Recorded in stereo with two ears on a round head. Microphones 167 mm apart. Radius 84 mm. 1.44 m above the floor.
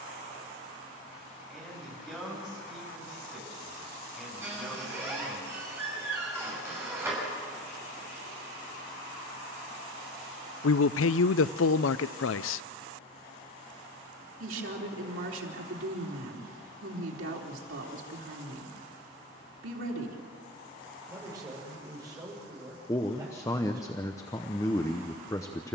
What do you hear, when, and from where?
1.5 s a man speaking: 5° right (ahead or behind), 7 m
4.4 s a squeak: 10° right (ahead or behind), 6.5 m
10.6 s a man speaking: 70° left (ahead or behind), 0.5 m
14.4 s a woman speaking: 80° right, 4 m
21.1 s a man speaking: 20° right (ahead or behind), 6 m
22.9 s a man speaking: 15° left (ahead or behind), 0.8 m